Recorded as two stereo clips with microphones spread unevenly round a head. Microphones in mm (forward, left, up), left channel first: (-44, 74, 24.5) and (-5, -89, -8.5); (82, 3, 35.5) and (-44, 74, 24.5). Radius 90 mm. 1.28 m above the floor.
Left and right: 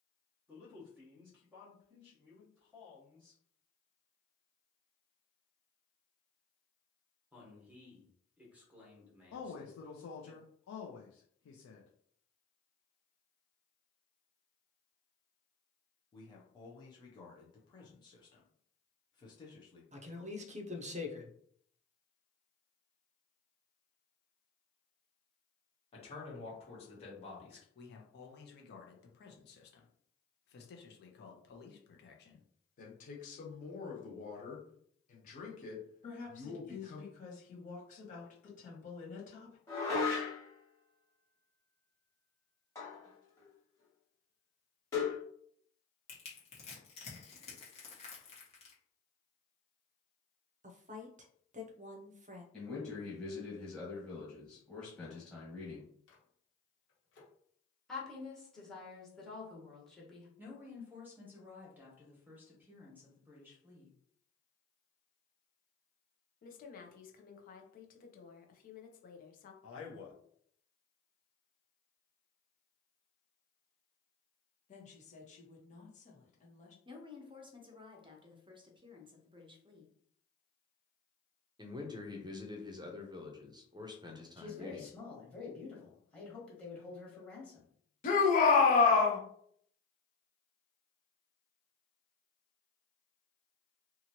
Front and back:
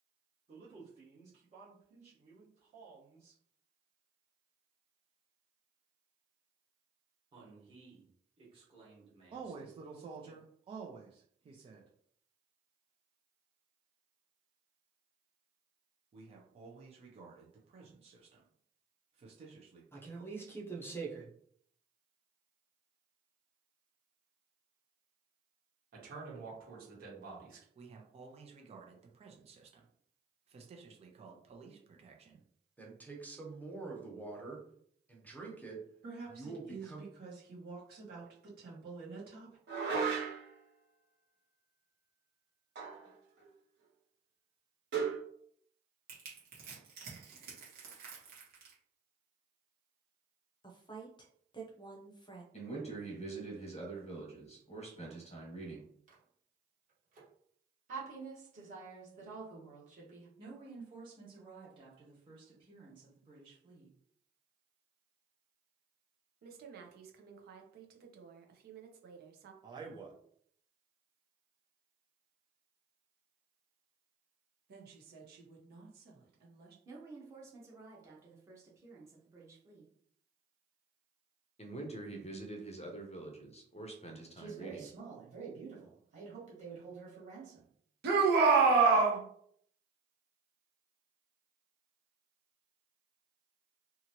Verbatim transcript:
The little fiends keep on pinching me with tongs. "On he," exclaimed Manson. "Always, little soldier, always," he said. We have always regarded the present system facetiously. I can at least keep them sacred. I turned and walked towards the dead bodies. We have always regarded the present system facetiously called police protection. Then take some more of the water and drink it. Perhaps it is become... because he walks about the temple in a tub. A fight that won friend. In winter, he visited his other villages or spent his time reading. Happiness desires that all the world should be. No reinforcements arrived after the first appearance of the British fleet. Mister Matthews, coming quietly to the door a few minutes later, saw Iowa. Then she said she would not sell it unless... No reinforcements arrived after the first appearance of the British fleet. In winter, he visited his other villages or spent his time reading. She's very small and very beautiful. I had hoped that they would hold her for ransom.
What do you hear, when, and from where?
0.5 s a man speaking: 160° right, 1.1 m
7.3 s a man speaking: 155° right, 1.3 m
9.3 s a man speaking: 95° left, 0.5 m
16.1 s a man speaking: 170° left, 0.6 m
19.9 s a man speaking: 105° right, 0.5 m
25.9 s a man speaking: 160° left, 1.5 m
27.8 s a man speaking: 120° left, 0.8 m
32.8 s a man speaking: 50° left, 0.9 m
36.0 s a woman speaking: 150° left, 1.6 m
39.7 s dishes clattering: 170° left, 1.8 m
46.1 s crushing: 160° left, 1.2 m
50.6 s a woman speaking: 90° right, 0.6 m
52.5 s a man speaking: 15° left, 1.1 m
56.1 s a microwave: 120° left, 1.2 m
57.9 s a woman speaking: 165° right, 1.3 m
60.4 s a woman speaking: 150° right, 1.4 m
66.4 s a woman speaking: 145° left, 0.7 m
69.6 s a man speaking: 90° left, 0.9 m
74.7 s a woman speaking: 155° left, 1.2 m
76.8 s a woman speaking: 135° right, 0.7 m
81.6 s a man speaking: 45° right, 0.6 m
84.4 s a man speaking: 170° right, 1.5 m
88.0 s a shout: 145° left, 1.1 m